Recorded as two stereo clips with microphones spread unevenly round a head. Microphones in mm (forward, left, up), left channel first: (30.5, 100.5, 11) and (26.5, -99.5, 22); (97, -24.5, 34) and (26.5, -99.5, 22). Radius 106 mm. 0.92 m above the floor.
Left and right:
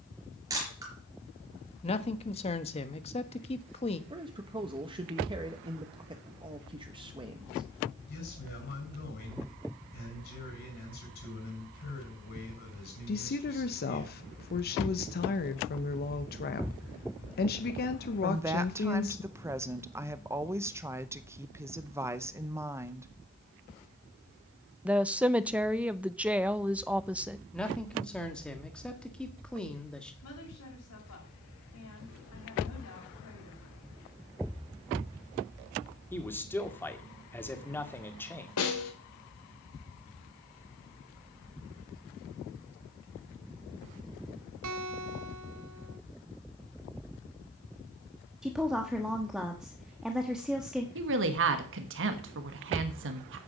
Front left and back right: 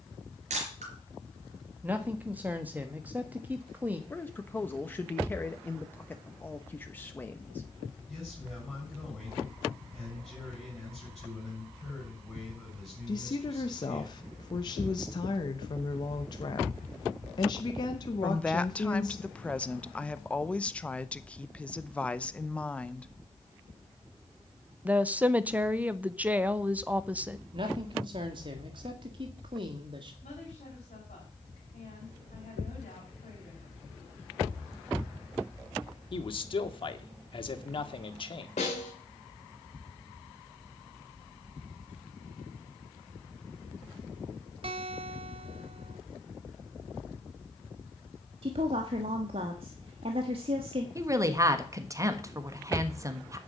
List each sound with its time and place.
0.5 s a camera shutter: 165° right, 4 m
1.8 s a man speaking: 150° left, 1.0 m
4.1 s a man speaking: 25° right, 1.2 m
8.1 s a man speaking: 135° left, 7 m
13.1 s a woman speaking: 95° left, 0.8 m
18.2 s a woman speaking: 30° right, 0.8 m
24.9 s a woman speaking: 175° right, 0.6 m
27.5 s a man speaking: 175° left, 1.6 m
30.2 s a woman speaking: 90° left, 5 m
36.1 s a man speaking: 10° left, 1.9 m
38.6 s a snare drum: 90° left, 2.5 m
44.6 s a guitar: 105° right, 1.4 m
48.4 s a woman speaking: straight behind, 1.2 m
51.0 s a woman speaking: 80° right, 1.5 m